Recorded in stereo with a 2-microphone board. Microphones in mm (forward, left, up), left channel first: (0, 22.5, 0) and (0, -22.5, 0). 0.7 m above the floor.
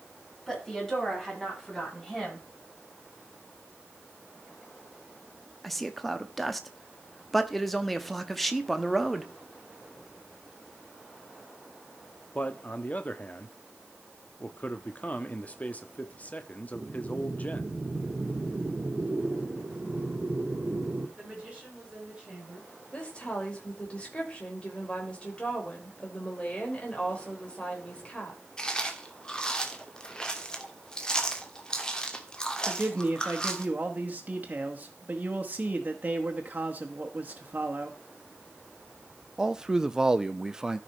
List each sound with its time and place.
0.5 s a woman speaking: 5° left (ahead or behind), 7 m
5.6 s a man speaking: 5° left (ahead or behind), 1.0 m
12.3 s a man speaking: 35° left (ahead or behind), 0.9 m
16.7 s breathing: 50° right (ahead or behind), 1.6 m
21.2 s a woman speaking: 20° right (ahead or behind), 8 m
22.9 s a woman speaking: 25° left (ahead or behind), 3 m
28.6 s chewing: 20° left (ahead or behind), 1.5 m
32.7 s a man speaking: 35° right (ahead or behind), 1.1 m
39.4 s a man speaking: 15° right (ahead or behind), 0.6 m